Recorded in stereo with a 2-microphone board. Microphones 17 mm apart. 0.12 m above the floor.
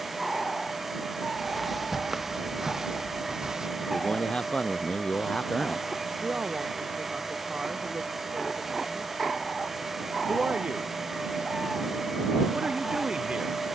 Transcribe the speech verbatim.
If you're going to have fun with me, you'll have to earn it. We all want to pick up the car who looks old and ugly. Who are you? What are you doing here?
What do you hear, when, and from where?
1.4 s footsteps: centre (ahead or behind); by 3.7 s 40° right (ahead or behind)
3.8 s a man speaking: 60° left (ahead or behind)
6.2 s a woman speaking: 70° right (ahead or behind)
10.3 s a man speaking: 85° right